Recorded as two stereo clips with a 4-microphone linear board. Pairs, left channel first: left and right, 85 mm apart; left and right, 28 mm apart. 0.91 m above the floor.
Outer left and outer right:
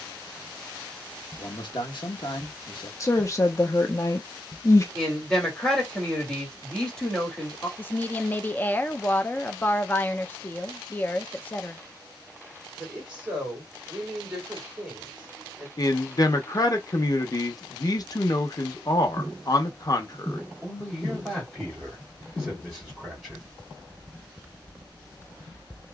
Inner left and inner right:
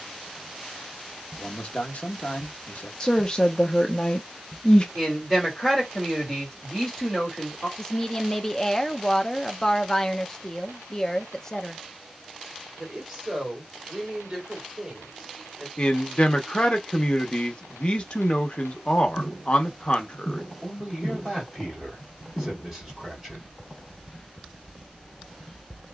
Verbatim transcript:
One must die sometime, he said. Sir, said the hurt knight. In democratic communities, these two notions are... This medium may be air, water, a bar of iron or steel, the earth, et cetera. But if so, we mean different things. In democratic communities, these two notions are, on the contrary. Only hear that, Peter, said Missus Cratchit.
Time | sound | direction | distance
1.4 | a man speaking | 65° left (ahead or behind) | 1.1 m
3.0 | a woman speaking | 35° left (ahead or behind) | 0.8 m
5.0 | a man speaking | 5° left (ahead or behind) | 2.5 m
7.8 | a woman speaking | 20° left (ahead or behind) | 0.5 m
12.8 | a woman speaking | 10° right (ahead or behind) | 3 m
15.8 | a man speaking | 45° left (ahead or behind) | 0.9 m
20.6 | a man speaking | 10° right (ahead or behind) | 3 m